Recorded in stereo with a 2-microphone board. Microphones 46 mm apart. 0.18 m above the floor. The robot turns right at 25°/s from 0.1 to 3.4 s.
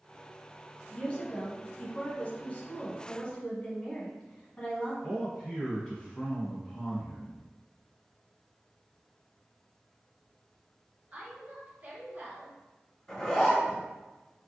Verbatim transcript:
Years ago, before I was through school, I was to have been married, but I lost. All appeared to frown upon him. I am not very well.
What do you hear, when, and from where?
0.9 s a woman speaking: 25° left (ahead or behind), 1.1 m
5.0 s a man speaking: 20° left (ahead or behind), 1.5 m
11.1 s a woman speaking: 30° right (ahead or behind), 2.0 m
13.1 s a zipper: 10° left (ahead or behind), 1.5 m